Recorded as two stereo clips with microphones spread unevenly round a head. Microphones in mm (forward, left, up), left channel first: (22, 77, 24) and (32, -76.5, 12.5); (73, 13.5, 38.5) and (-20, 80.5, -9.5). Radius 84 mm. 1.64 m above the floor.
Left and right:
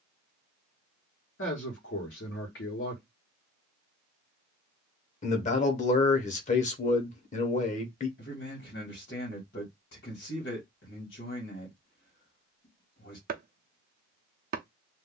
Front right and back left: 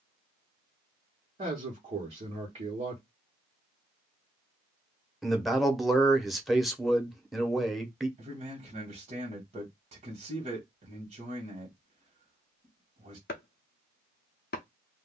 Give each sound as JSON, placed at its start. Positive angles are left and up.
{"t": 1.4, "sound": "a man speaking", "azimuth_deg": 115, "distance_m": 1.3}
{"t": 5.2, "sound": "a man speaking", "azimuth_deg": 50, "distance_m": 1.2}
{"t": 8.2, "sound": "a man speaking", "azimuth_deg": 110, "distance_m": 1.5}
{"t": 13.3, "sound": "chopping", "azimuth_deg": -60, "distance_m": 0.6}